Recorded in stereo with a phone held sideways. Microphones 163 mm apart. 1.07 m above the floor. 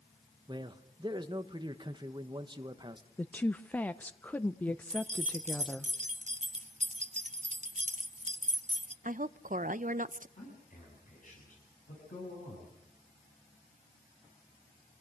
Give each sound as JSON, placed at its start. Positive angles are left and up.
{"t": 0.5, "sound": "a man speaking", "side_deg": -30, "distance_m": 1.2}
{"t": 3.2, "sound": "a woman speaking", "side_deg": 10, "distance_m": 0.5}
{"t": 4.9, "sound": "keys jangling", "side_deg": -45, "distance_m": 0.9}
{"t": 9.1, "sound": "a woman speaking", "side_deg": -55, "distance_m": 0.5}
{"t": 10.4, "sound": "a man speaking", "side_deg": 55, "distance_m": 8.0}